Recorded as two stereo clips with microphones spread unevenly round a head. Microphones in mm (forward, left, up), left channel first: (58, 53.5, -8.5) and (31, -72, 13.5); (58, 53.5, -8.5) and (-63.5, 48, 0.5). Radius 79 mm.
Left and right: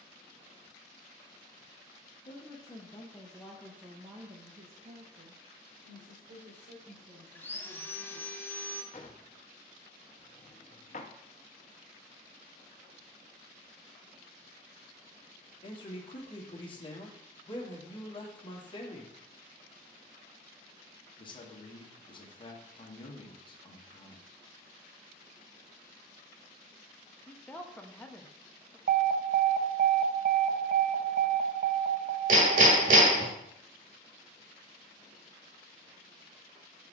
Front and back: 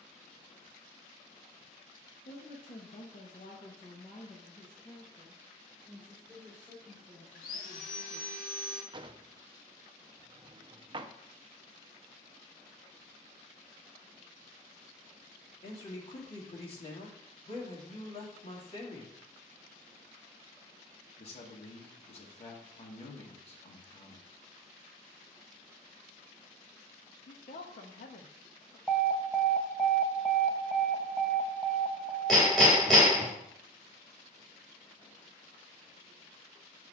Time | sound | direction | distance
2.2 | a woman speaking | 40° left | 1.4 m
7.3 | sawing | straight ahead | 1.1 m
8.9 | a drawer | 130° left | 0.6 m
15.6 | a man speaking | 35° left | 2.5 m
21.2 | a man speaking | 30° left | 1.8 m
27.3 | a woman speaking | straight ahead | 1.0 m
28.9 | an alarm | 90° right | 0.5 m
32.3 | hammering | 85° right | 1.8 m